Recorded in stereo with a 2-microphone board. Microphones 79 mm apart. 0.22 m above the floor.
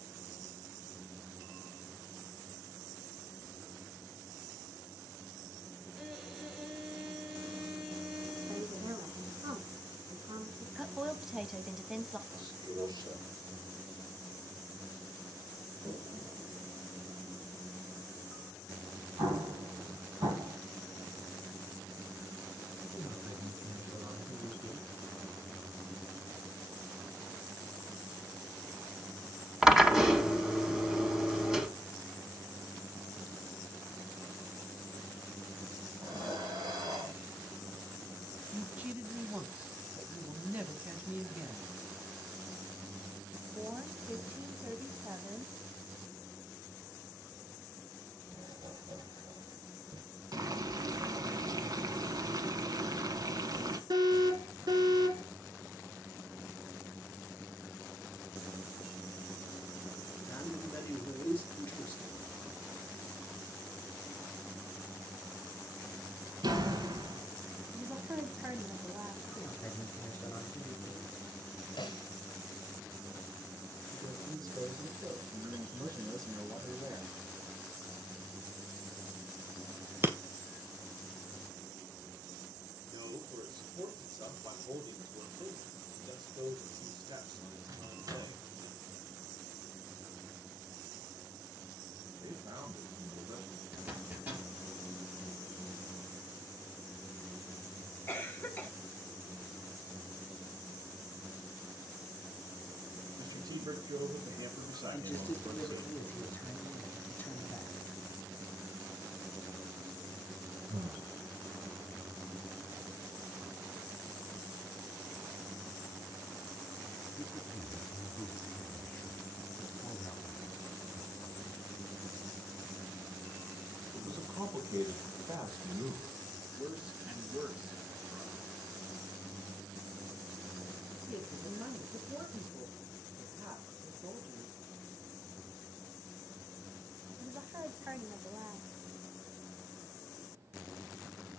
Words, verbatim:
Cut boiled potatoes into thin slices. You cheated me once, but you will never catch me again. Born fifteen thirty-seven. Random Betty Who is interesting. Third party of the last two. I didn't finish that on T V. Because these goes in the field. You remain motionless and your water is there. No, for it supports itself by holding to a finger, and thus goes a few steps on its hind legs. They found it in the river. Mister T-Brick drove with the hamper beside him. He just did deliberately, or he had turned away. He turned back. Mister T-Brick posed for a red shirt and poured out matters of her apartment. It was a complicated, fast maneuver. Worse and worse as I tried. He had given money to poor people. Perhaps the soldiers. It was a hard parting of the last.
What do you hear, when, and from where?
6.0 s a violin: 5° right (ahead or behind), 2.5 m
8.5 s a woman speaking: 60° right (ahead or behind), 3 m
10.8 s a woman speaking: 5° right (ahead or behind), 1.1 m
12.3 s a man speaking: 65° right (ahead or behind), 5.5 m
15.8 s a toilet flushing: 60° right (ahead or behind), 2.5 m
19.2 s an explosion: 80° right, 4.5 m
22.8 s a man speaking: 35° right (ahead or behind), 3 m
29.6 s a drill: 5° right (ahead or behind), 1.3 m
36.0 s dishes clattering: 60° right (ahead or behind), 6.5 m
38.5 s a man speaking: 20° right (ahead or behind), 1.2 m
43.5 s a woman speaking: 25° right (ahead or behind), 1.3 m
48.3 s writing: 70° right (ahead or behind), 5 m
50.3 s boiling: 55° right (ahead or behind), 1.2 m
53.9 s an alarm: 60° right (ahead or behind), 2.5 m
60.3 s a man speaking: 20° left (ahead or behind), 2.5 m
66.4 s a door slam: 65° right (ahead or behind), 1.9 m
67.7 s a woman speaking: 25° right (ahead or behind), 1.9 m
69.2 s a man speaking: 25° left (ahead or behind), 2.5 m
71.8 s a snare drum: 85° left, 0.9 m
73.9 s a man speaking: 55° right (ahead or behind), 3 m
80.0 s breaking glass: 30° right (ahead or behind), 1.1 m
82.8 s a man speaking: 70° right (ahead or behind), 3 m
87.7 s a microwave: 50° right (ahead or behind), 2 m
92.2 s a man speaking: 60° right (ahead or behind), 3 m
93.7 s a zipper: 25° right (ahead or behind), 3.5 m
98.1 s a cough: 25° left (ahead or behind), 2 m
103.2 s a man speaking: 60° right (ahead or behind), 3.5 m
104.9 s a man speaking: 25° left (ahead or behind), 1.4 m
110.7 s breathing: 70° right (ahead or behind), 1.2 m
117.2 s a man speaking: 15° left (ahead or behind), 1.3 m
123.9 s a man speaking: 45° right (ahead or behind), 6.5 m
126.6 s a man speaking: 20° right (ahead or behind), 3.5 m
131.1 s a woman speaking: 25° right (ahead or behind), 2.5 m
137.2 s a woman speaking: 30° right (ahead or behind), 1.0 m